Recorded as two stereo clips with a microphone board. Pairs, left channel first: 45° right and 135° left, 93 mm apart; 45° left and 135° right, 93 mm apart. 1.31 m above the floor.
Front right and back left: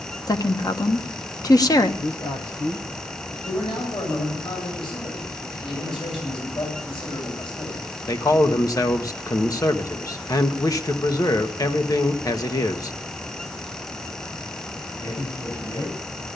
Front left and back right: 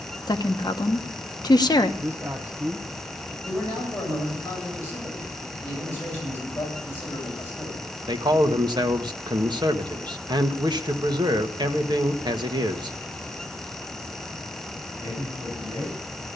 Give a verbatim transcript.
Second problem, to share it. We've got two. We're now talking about a common facility. The administration is but considered a facility. They call themselves conservatives and wish to preserve everything as it is.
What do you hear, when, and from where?
0.3 s a woman speaking: 5° left, 1.2 m
2.0 s a man speaking: 70° right, 1.6 m
3.5 s a man speaking: 20° right, 7.5 m
8.1 s a man speaking: 95° right, 1.3 m
15.0 s a man speaking: 95° right, 8.5 m